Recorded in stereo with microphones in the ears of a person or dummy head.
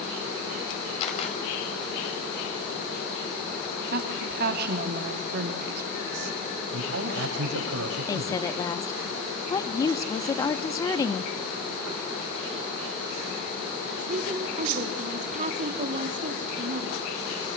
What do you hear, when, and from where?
1.0 s a camera shutter: 40° left (ahead or behind), 7 m
3.9 s a woman speaking: 55° right (ahead or behind), 3 m
6.7 s a man speaking: 70° right (ahead or behind), 6.5 m
8.1 s a woman speaking: 25° left (ahead or behind), 1.9 m
14.0 s a woman speaking: 45° right (ahead or behind), 3 m